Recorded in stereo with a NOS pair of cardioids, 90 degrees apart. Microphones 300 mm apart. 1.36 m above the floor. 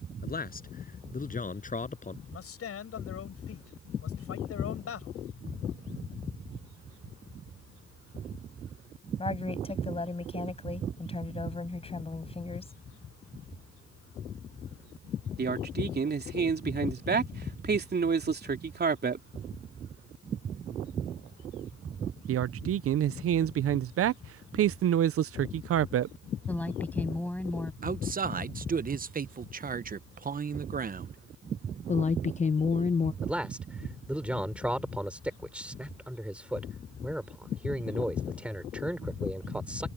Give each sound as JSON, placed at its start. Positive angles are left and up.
{"t": 0.2, "sound": "a man speaking", "azimuth_deg": 30}
{"t": 2.2, "sound": "a man speaking", "azimuth_deg": 55}
{"t": 9.2, "sound": "a woman speaking", "azimuth_deg": 20}
{"t": 15.4, "sound": "a man speaking", "azimuth_deg": -35}
{"t": 22.3, "sound": "a man speaking", "azimuth_deg": -55}
{"t": 26.5, "sound": "a woman speaking", "azimuth_deg": 5}
{"t": 27.8, "sound": "a man speaking", "azimuth_deg": -30}
{"t": 31.9, "sound": "a woman speaking", "azimuth_deg": 25}
{"t": 33.2, "sound": "a man speaking", "azimuth_deg": -5}